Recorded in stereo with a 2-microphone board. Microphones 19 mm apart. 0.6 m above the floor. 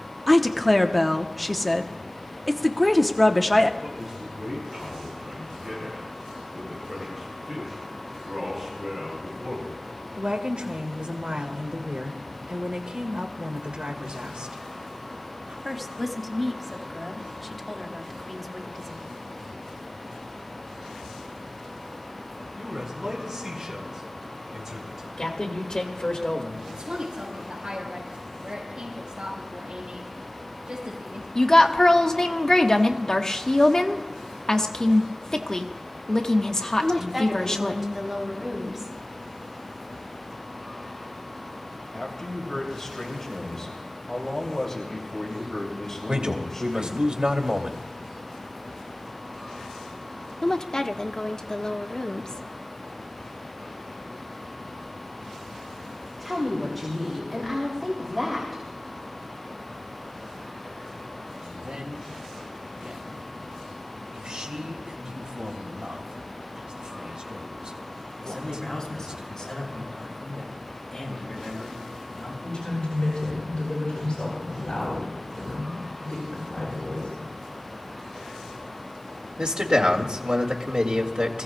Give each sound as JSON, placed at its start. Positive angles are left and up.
{"t": 0.3, "sound": "a woman speaking", "side_deg": -5, "distance_m": 0.8}
{"t": 3.8, "sound": "a man speaking", "side_deg": -20, "distance_m": 9.0}
{"t": 10.2, "sound": "a woman speaking", "side_deg": -70, "distance_m": 1.8}
{"t": 15.7, "sound": "a woman speaking", "side_deg": 0, "distance_m": 1.3}
{"t": 22.6, "sound": "a man speaking", "side_deg": -30, "distance_m": 4.5}
{"t": 25.2, "sound": "a man speaking", "side_deg": 45, "distance_m": 1.4}
{"t": 26.6, "sound": "a woman speaking", "side_deg": -55, "distance_m": 4.5}
{"t": 31.4, "sound": "a woman speaking", "side_deg": 25, "distance_m": 1.0}
{"t": 36.8, "sound": "a woman speaking", "side_deg": -20, "distance_m": 4.0}
{"t": 41.9, "sound": "a man speaking", "side_deg": 15, "distance_m": 2.5}
{"t": 46.1, "sound": "a man speaking", "side_deg": -50, "distance_m": 2.5}
{"t": 50.4, "sound": "a woman speaking", "side_deg": 30, "distance_m": 0.8}
{"t": 56.2, "sound": "a woman speaking", "side_deg": -5, "distance_m": 2.5}
{"t": 61.4, "sound": "a man speaking", "side_deg": -70, "distance_m": 2.5}
{"t": 68.2, "sound": "a man speaking", "side_deg": 25, "distance_m": 5.0}
{"t": 72.4, "sound": "a woman speaking", "side_deg": 50, "distance_m": 8.5}
{"t": 79.4, "sound": "a man speaking", "side_deg": -60, "distance_m": 1.8}